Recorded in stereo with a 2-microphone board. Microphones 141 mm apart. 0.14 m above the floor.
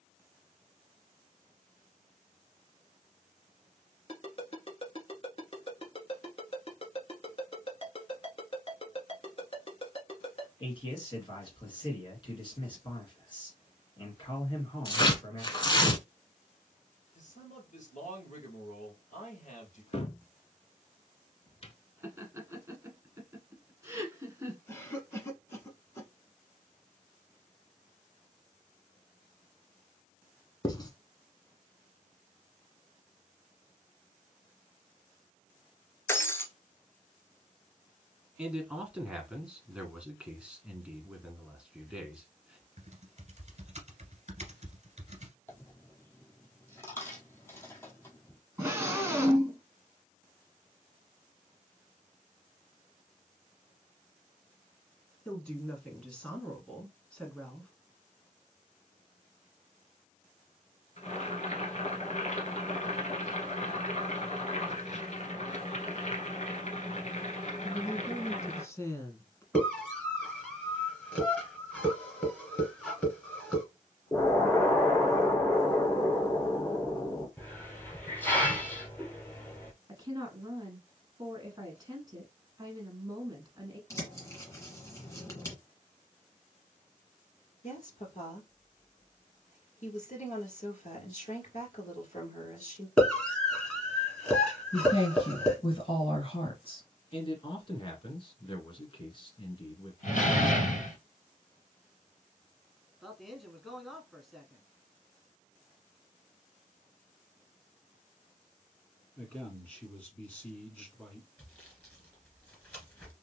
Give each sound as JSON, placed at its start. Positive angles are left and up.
{"t": 4.1, "sound": "a ringtone", "side_deg": 40, "distance_m": 1.3}
{"t": 10.6, "sound": "a man speaking", "side_deg": 35, "distance_m": 2.0}
{"t": 14.8, "sound": "tearing paper", "side_deg": 35, "distance_m": 0.6}
{"t": 17.1, "sound": "a man speaking", "side_deg": 60, "distance_m": 2.5}
{"t": 19.9, "sound": "a cupboard door", "side_deg": 45, "distance_m": 0.6}
{"t": 22.0, "sound": "laughter", "side_deg": -20, "distance_m": 1.2}
{"t": 24.7, "sound": "a cough", "side_deg": 20, "distance_m": 1.1}
{"t": 30.6, "sound": "writing", "side_deg": 30, "distance_m": 0.8}
{"t": 36.1, "sound": "breaking glass", "side_deg": 15, "distance_m": 0.6}
{"t": 38.4, "sound": "a man speaking", "side_deg": -5, "distance_m": 1.2}
{"t": 42.8, "sound": "typing on a keyboard", "side_deg": -50, "distance_m": 1.6}
{"t": 45.5, "sound": "a dropped coin", "side_deg": 15, "distance_m": 1.1}
{"t": 48.6, "sound": "a scream", "side_deg": -20, "distance_m": 1.1}
{"t": 55.2, "sound": "a woman speaking", "side_deg": 5, "distance_m": 1.7}
{"t": 61.0, "sound": "boiling", "side_deg": 55, "distance_m": 1.3}
{"t": 67.6, "sound": "a woman speaking", "side_deg": 20, "distance_m": 1.3}
{"t": 69.5, "sound": "a scream", "side_deg": 10, "distance_m": 2.0}
{"t": 74.1, "sound": "an explosion", "side_deg": 20, "distance_m": 1.8}
{"t": 77.4, "sound": "a hiss", "side_deg": 15, "distance_m": 1.3}
{"t": 79.9, "sound": "a woman speaking", "side_deg": -30, "distance_m": 1.2}
{"t": 83.9, "sound": "a bird", "side_deg": 20, "distance_m": 1.7}
{"t": 87.6, "sound": "a woman speaking", "side_deg": 55, "distance_m": 2.5}
{"t": 93.0, "sound": "a scream", "side_deg": 5, "distance_m": 1.5}
{"t": 94.7, "sound": "a woman speaking", "side_deg": 40, "distance_m": 1.9}
{"t": 97.1, "sound": "a man speaking", "side_deg": 35, "distance_m": 1.5}
{"t": 100.0, "sound": "a door slam", "side_deg": 60, "distance_m": 2.5}
{"t": 103.0, "sound": "a man speaking", "side_deg": 0, "distance_m": 1.1}
{"t": 109.2, "sound": "a man speaking", "side_deg": 10, "distance_m": 1.6}
{"t": 111.4, "sound": "sawing", "side_deg": 10, "distance_m": 2.0}